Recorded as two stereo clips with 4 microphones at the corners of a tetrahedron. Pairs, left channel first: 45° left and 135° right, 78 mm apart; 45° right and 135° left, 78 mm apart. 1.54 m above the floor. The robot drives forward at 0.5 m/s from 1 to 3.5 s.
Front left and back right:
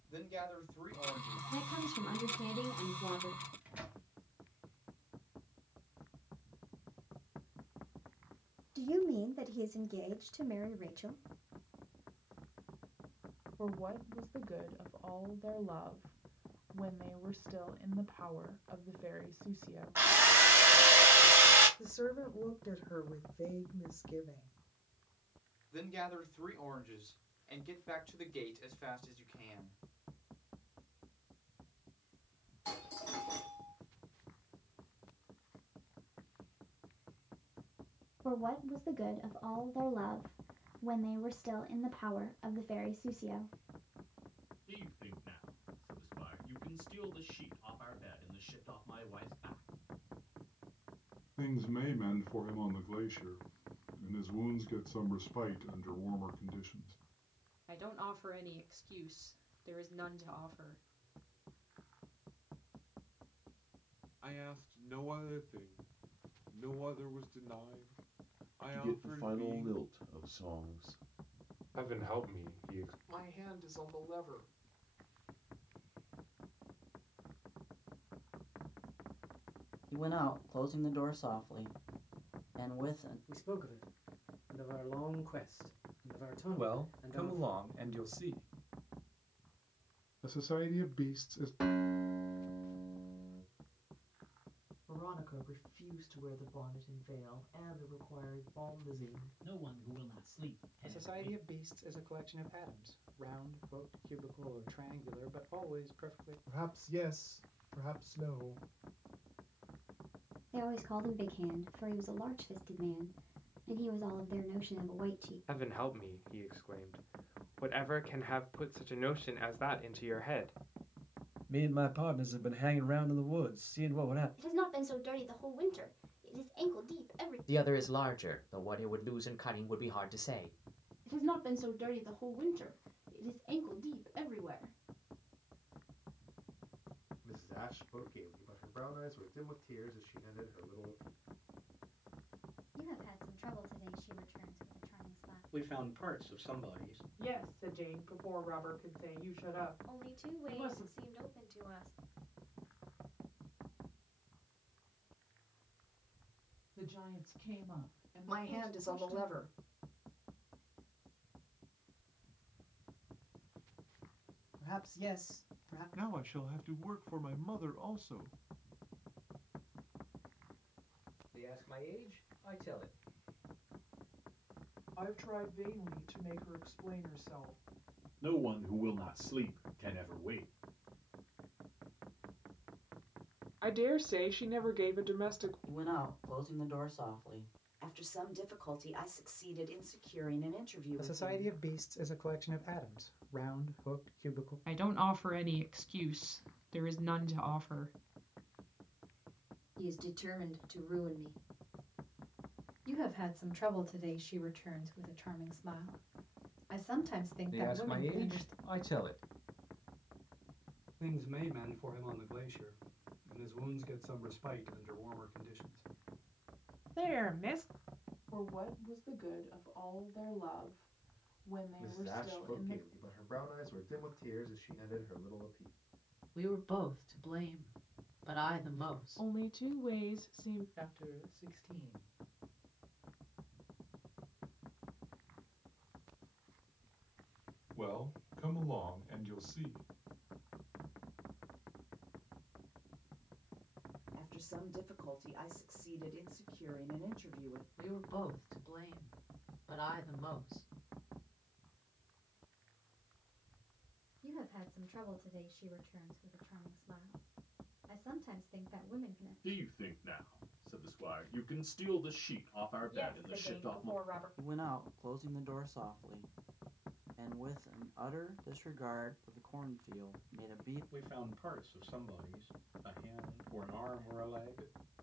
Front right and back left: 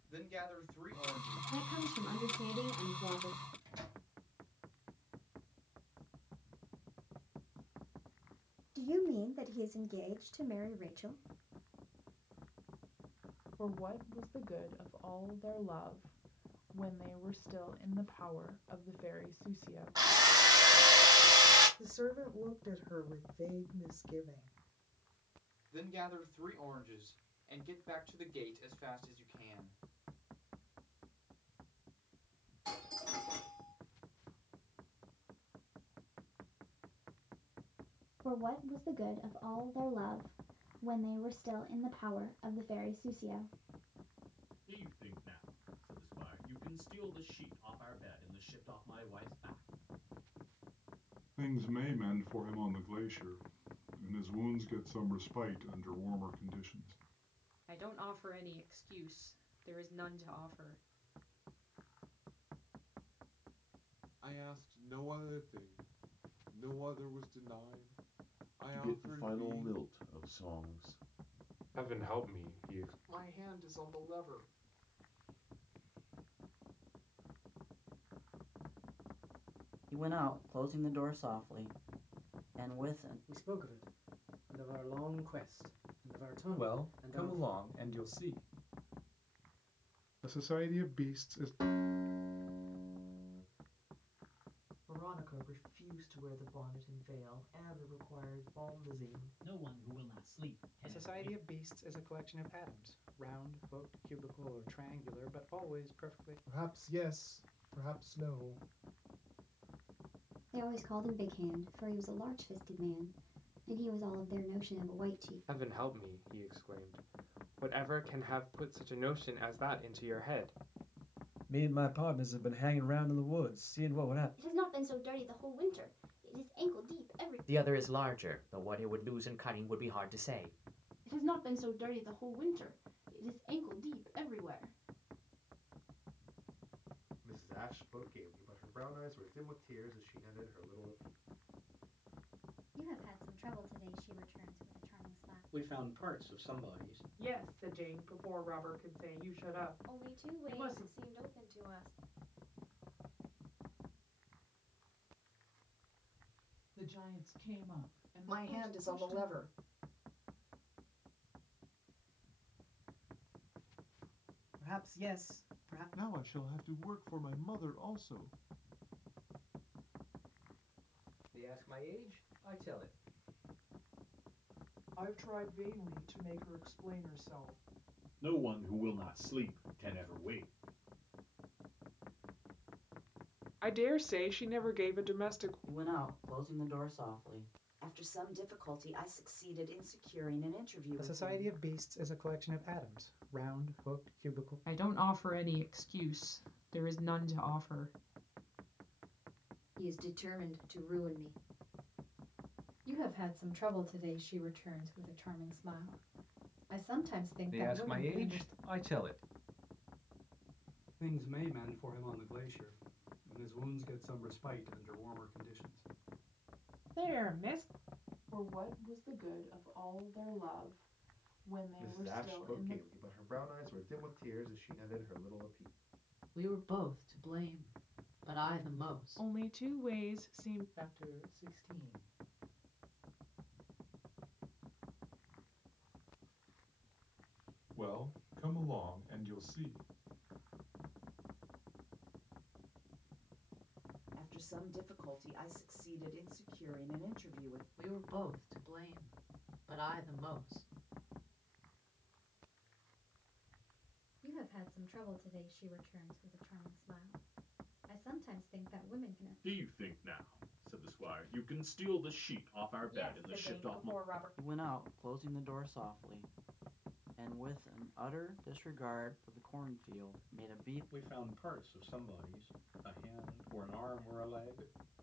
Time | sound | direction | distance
0.1 | a man speaking | 45° left | 1.9 m
1.5 | a woman speaking | 80° left | 1.7 m
3.4 | a microwave | 150° left | 0.6 m
8.8 | a woman speaking | straight behind | 0.5 m
13.6 | a woman speaking | 95° right | 0.5 m
19.9 | a drill | 165° left | 0.8 m
21.8 | a woman speaking | 100° left | 0.9 m
25.7 | a man speaking | 125° left | 1.4 m
32.6 | a doorbell | 100° left | 1.7 m
38.2 | a woman speaking | 140° left | 0.6 m
44.7 | a man speaking | 125° left | 2.5 m
51.4 | a man speaking | 75° left | 1.1 m
57.7 | a woman speaking | 170° right | 0.9 m
64.2 | a man speaking | 155° left | 0.8 m
68.7 | a man speaking | 90° right | 0.5 m
71.8 | a man speaking | 150° right | 1.0 m
73.1 | a woman speaking | 130° left | 1.7 m
79.9 | a man speaking | 75° left | 0.6 m
83.3 | a man speaking | 95° left | 0.8 m
86.6 | a man speaking | 90° right | 0.5 m
90.2 | a man speaking | 60° left | 0.8 m
91.6 | a guitar | 140° left | 1.6 m
94.9 | a woman speaking | 85° left | 2 m
99.4 | a man speaking | 170° left | 2.0 m
100.8 | a man speaking | 125° right | 0.6 m
106.5 | a man speaking | 175° left | 1.7 m
110.5 | a woman speaking | 165° left | 0.8 m
115.5 | a man speaking | 115° left | 0.5 m
121.5 | a man speaking | 85° right | 0.6 m
124.4 | a woman speaking | 135° left | 1.5 m
127.5 | a man speaking | 80° left | 0.6 m
131.1 | a woman speaking | 165° left | 1.1 m
137.2 | a man speaking | 85° left | 2.5 m
142.8 | a woman speaking | 85° left | 1.9 m
145.5 | a man speaking | 140° left | 1.3 m
147.2 | a woman speaking | 100° left | 2 m
149.9 | a woman speaking | 130° left | 1.2 m
156.8 | a woman speaking | 160° left | 1.5 m
158.3 | a woman speaking | 120° left | 1.8 m
164.6 | a man speaking | 75° left | 1.0 m
165.9 | a man speaking | 65° right | 0.5 m
171.3 | a man speaking | 100° left | 1.1 m
175.0 | a woman speaking | 105° left | 2.5 m
178.2 | a man speaking | 170° right | 1.0 m
183.6 | a woman speaking | 140° right | 0.7 m
185.7 | a man speaking | 120° left | 2.5 m
187.8 | a woman speaking | 125° left | 2 m
191.0 | a man speaking | 90° left | 0.5 m
194.7 | a woman speaking | 60° right | 0.6 m
199.8 | a woman speaking | 165° right | 1.9 m
202.9 | a woman speaking | 125° left | 1.4 m
207.5 | a man speaking | 60° left | 0.6 m
211.0 | a man speaking | 90° right | 0.8 m
217.0 | a woman speaking | 140° left | 0.7 m
218.3 | a woman speaking | 95° left | 2 m
221.8 | a man speaking | 75° left | 1.0 m
226.3 | a woman speaking | 130° left | 1.1 m
229.2 | a woman speaking | 40° left | 0.5 m
230.8 | a man speaking | 145° left | 1.5 m
237.8 | a man speaking | 135° left | 2.5 m
244.2 | a woman speaking | 175° right | 1.0 m
247.8 | a woman speaking | 85° left | 2 m
254.2 | a woman speaking | 145° right | 1.0 m
259.4 | a man speaking | 75° left | 1.5 m
262.9 | a woman speaking | 120° left | 3 m
264.4 | a man speaking | 155° right | 0.6 m
270.9 | a man speaking | 130° right | 1.0 m